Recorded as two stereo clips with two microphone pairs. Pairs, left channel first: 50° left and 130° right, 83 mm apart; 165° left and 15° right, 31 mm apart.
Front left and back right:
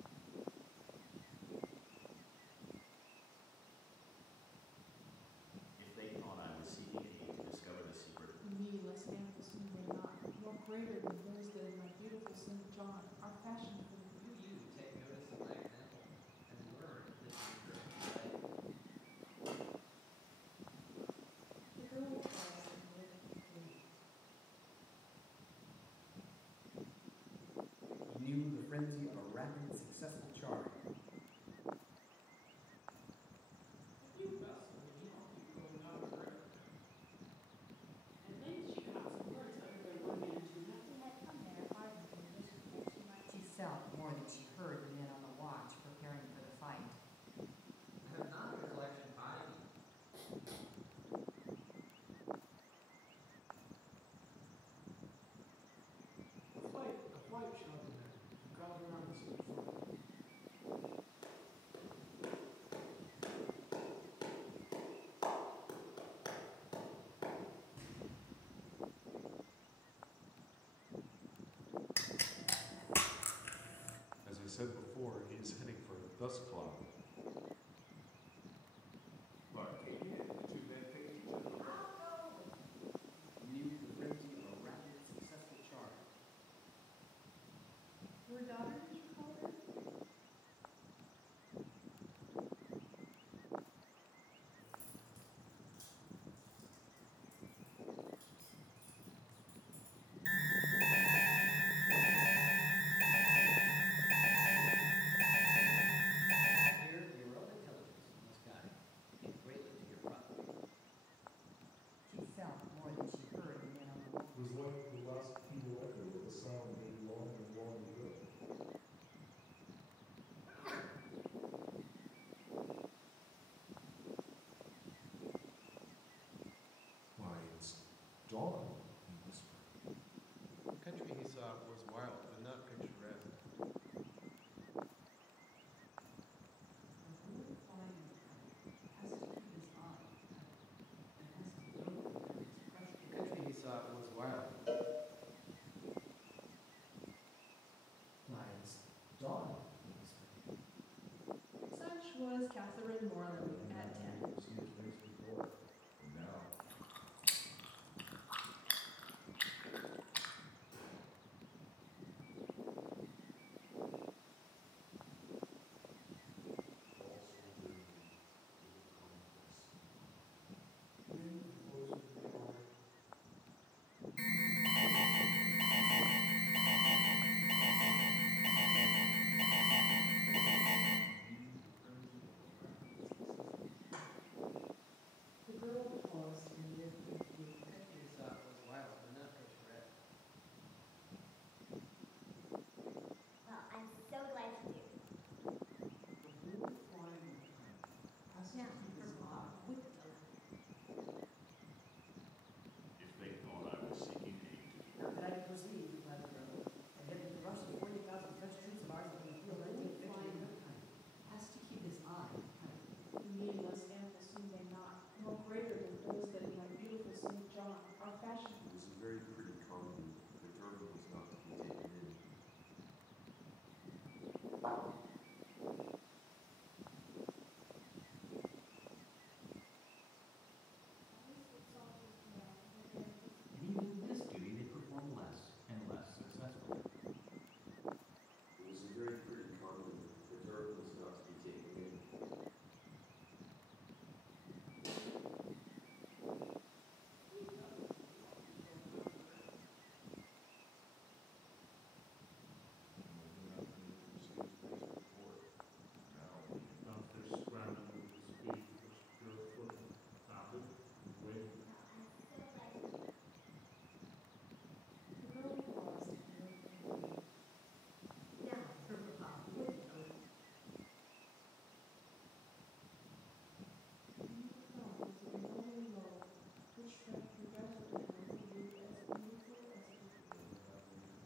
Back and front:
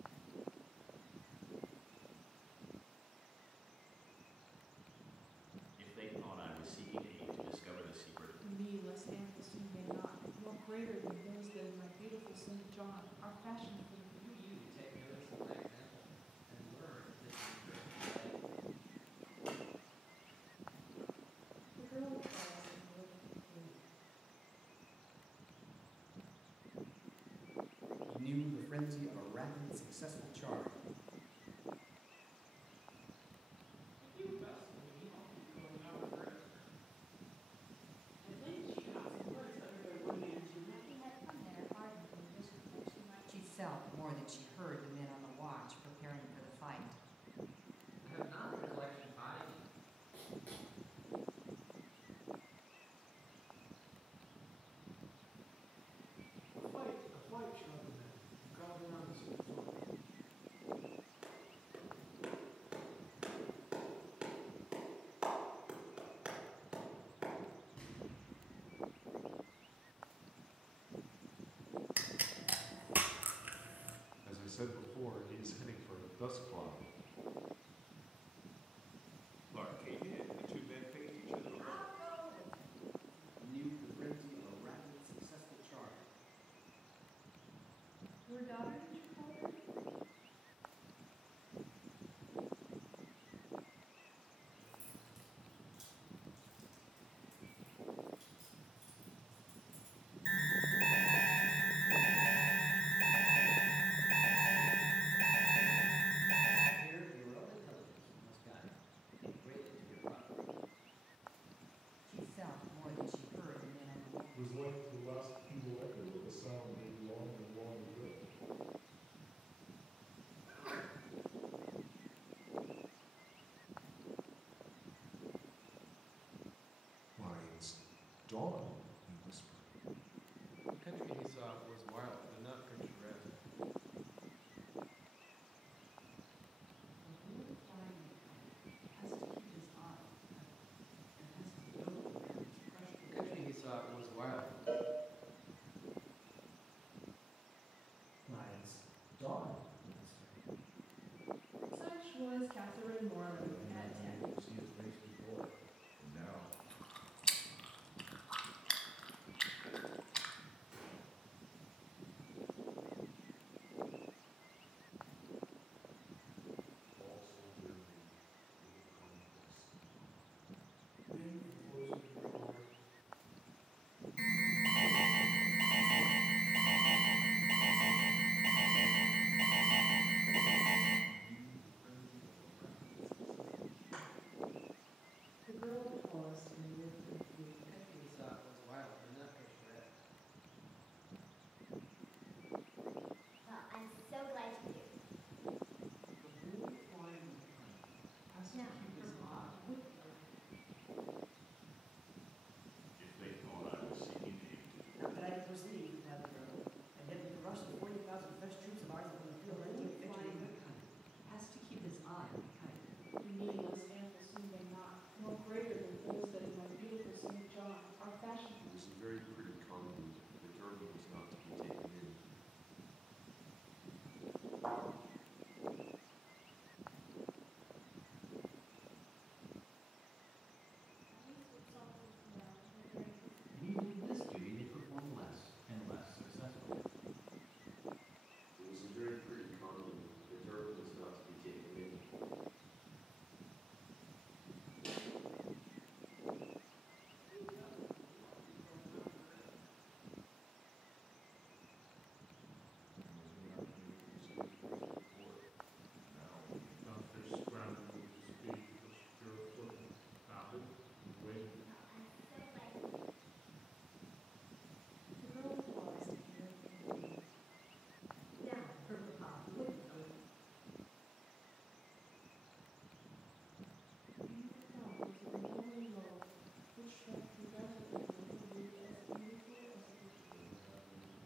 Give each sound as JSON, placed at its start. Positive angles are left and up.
{"t": 5.8, "sound": "a man speaking", "azimuth_deg": 25, "distance_m": 1.5}
{"t": 8.4, "sound": "a woman speaking", "azimuth_deg": -105, "distance_m": 1.7}
{"t": 14.2, "sound": "a man speaking", "azimuth_deg": 125, "distance_m": 1.7}
{"t": 17.3, "sound": "a rattle", "azimuth_deg": -145, "distance_m": 3.0}
{"t": 21.8, "sound": "a woman speaking", "azimuth_deg": 95, "distance_m": 3.0}
{"t": 28.1, "sound": "a man speaking", "azimuth_deg": 60, "distance_m": 1.2}
{"t": 34.0, "sound": "a woman speaking", "azimuth_deg": 35, "distance_m": 2.5}
{"t": 38.2, "sound": "a woman speaking", "azimuth_deg": 145, "distance_m": 4.0}
{"t": 40.9, "sound": "a woman speaking", "azimuth_deg": -100, "distance_m": 1.0}
{"t": 43.3, "sound": "a woman speaking", "azimuth_deg": 60, "distance_m": 1.3}
{"t": 48.0, "sound": "a man speaking", "azimuth_deg": -170, "distance_m": 3.0}
{"t": 50.1, "sound": "writing", "azimuth_deg": -170, "distance_m": 4.5}
{"t": 56.6, "sound": "a man speaking", "azimuth_deg": 175, "distance_m": 2.0}
{"t": 61.2, "sound": "a clap", "azimuth_deg": 35, "distance_m": 2.0}
{"t": 67.8, "sound": "an explosion", "azimuth_deg": -175, "distance_m": 1.4}
{"t": 72.0, "sound": "a pop", "azimuth_deg": -15, "distance_m": 0.7}
{"t": 74.2, "sound": "a man speaking", "azimuth_deg": 135, "distance_m": 1.3}
{"t": 79.5, "sound": "a man speaking", "azimuth_deg": 50, "distance_m": 1.4}
{"t": 81.6, "sound": "a woman speaking", "azimuth_deg": -105, "distance_m": 2.0}
{"t": 83.4, "sound": "a man speaking", "azimuth_deg": -15, "distance_m": 1.4}
{"t": 88.3, "sound": "a woman speaking", "azimuth_deg": 175, "distance_m": 1.5}
{"t": 94.6, "sound": "keys jangling", "azimuth_deg": -105, "distance_m": 3.0}
{"t": 100.2, "sound": "an alarm", "azimuth_deg": 150, "distance_m": 1.2}
{"t": 106.8, "sound": "a man speaking", "azimuth_deg": 155, "distance_m": 1.5}
{"t": 112.1, "sound": "a woman speaking", "azimuth_deg": -105, "distance_m": 1.0}
{"t": 114.3, "sound": "a man speaking", "azimuth_deg": 30, "distance_m": 2.5}
{"t": 120.5, "sound": "a sneeze", "azimuth_deg": -55, "distance_m": 1.5}
{"t": 127.2, "sound": "a man speaking", "azimuth_deg": -110, "distance_m": 1.2}
{"t": 130.7, "sound": "a man speaking", "azimuth_deg": -55, "distance_m": 1.0}
{"t": 137.0, "sound": "a man speaking", "azimuth_deg": -90, "distance_m": 2.0}
{"t": 143.0, "sound": "a man speaking", "azimuth_deg": -165, "distance_m": 1.4}
{"t": 144.7, "sound": "a cowbell", "azimuth_deg": 140, "distance_m": 2.0}
{"t": 148.3, "sound": "a man speaking", "azimuth_deg": 125, "distance_m": 3.0}
{"t": 151.7, "sound": "a woman speaking", "azimuth_deg": -40, "distance_m": 1.4}
{"t": 153.3, "sound": "a man speaking", "azimuth_deg": 65, "distance_m": 3.0}
{"t": 156.5, "sound": "chewing", "azimuth_deg": 115, "distance_m": 0.8}
{"t": 160.7, "sound": "a gunshot", "azimuth_deg": 50, "distance_m": 3.0}
{"t": 167.0, "sound": "a man speaking", "azimuth_deg": 130, "distance_m": 4.5}
{"t": 171.1, "sound": "a drawer", "azimuth_deg": -100, "distance_m": 4.5}
{"t": 174.2, "sound": "an alarm", "azimuth_deg": 135, "distance_m": 1.3}
{"t": 181.1, "sound": "a man speaking", "azimuth_deg": 80, "distance_m": 3.0}
{"t": 183.9, "sound": "chopping", "azimuth_deg": -140, "distance_m": 4.5}
{"t": 185.5, "sound": "a woman speaking", "azimuth_deg": -140, "distance_m": 3.5}
{"t": 187.6, "sound": "a man speaking", "azimuth_deg": 125, "distance_m": 1.8}
{"t": 193.4, "sound": "a woman speaking", "azimuth_deg": -130, "distance_m": 1.5}
{"t": 196.2, "sound": "a man speaking", "azimuth_deg": 40, "distance_m": 1.8}
{"t": 198.5, "sound": "a woman speaking", "azimuth_deg": 145, "distance_m": 1.8}
{"t": 203.0, "sound": "a man speaking", "azimuth_deg": 155, "distance_m": 1.3}
{"t": 205.0, "sound": "a man speaking", "azimuth_deg": 50, "distance_m": 1.7}
{"t": 209.5, "sound": "a man speaking", "azimuth_deg": -150, "distance_m": 1.8}
{"t": 213.2, "sound": "a woman speaking", "azimuth_deg": 125, "distance_m": 4.0}
{"t": 218.6, "sound": "a man speaking", "azimuth_deg": 50, "distance_m": 1.1}
{"t": 224.6, "sound": "a thud", "azimuth_deg": -95, "distance_m": 3.5}
{"t": 231.1, "sound": "a woman speaking", "azimuth_deg": -175, "distance_m": 4.0}
{"t": 233.6, "sound": "a man speaking", "azimuth_deg": -60, "distance_m": 2.5}
{"t": 238.6, "sound": "a man speaking", "azimuth_deg": -135, "distance_m": 4.5}
{"t": 244.8, "sound": "a snare drum", "azimuth_deg": 100, "distance_m": 1.9}
{"t": 247.2, "sound": "a woman speaking", "azimuth_deg": -160, "distance_m": 5.0}
{"t": 253.0, "sound": "a man speaking", "azimuth_deg": -40, "distance_m": 1.5}
{"t": 256.8, "sound": "a man speaking", "azimuth_deg": -130, "distance_m": 2.5}
{"t": 261.6, "sound": "a woman speaking", "azimuth_deg": 70, "distance_m": 3.0}
{"t": 265.2, "sound": "a woman speaking", "azimuth_deg": 55, "distance_m": 1.8}
{"t": 268.4, "sound": "a woman speaking", "azimuth_deg": 165, "distance_m": 3.0}
{"t": 274.3, "sound": "a woman speaking", "azimuth_deg": 160, "distance_m": 4.0}
{"t": 280.2, "sound": "a man speaking", "azimuth_deg": -170, "distance_m": 3.0}